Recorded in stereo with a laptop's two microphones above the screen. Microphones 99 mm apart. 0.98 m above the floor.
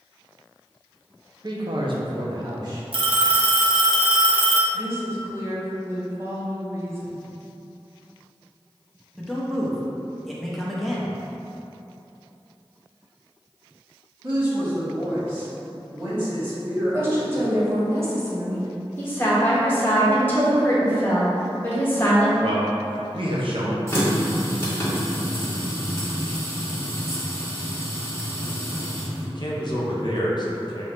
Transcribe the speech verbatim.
Three cars before a house. This is clear for the following reason. But don't move. It may come again. Whose was the voice? Whence this fear? Questions are therefore necessary. He sat by her side until the curtain fell, but his silent... Well, we have shown. The camp is over there,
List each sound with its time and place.
1.4 s a man speaking: 45° right (ahead or behind), 0.6 m; by 2.8 s 40° right (ahead or behind), 1.2 m
2.9 s a phone ringing: 60° right (ahead or behind), 0.7 m
4.7 s a woman speaking: 25° right (ahead or behind), 1.2 m
9.2 s a man speaking: centre (ahead or behind), 1.0 m
14.2 s a woman speaking: 35° right (ahead or behind), 1.4 m
16.9 s a woman speaking: 25° right (ahead or behind), 1.2 m
19.0 s a woman speaking: 20° left (ahead or behind), 1.3 m
22.4 s a man speaking: 55° right (ahead or behind), 0.7 m
23.9 s a running tap: 25° left (ahead or behind), 1.4 m
29.4 s a man speaking: 50° left (ahead or behind), 0.7 m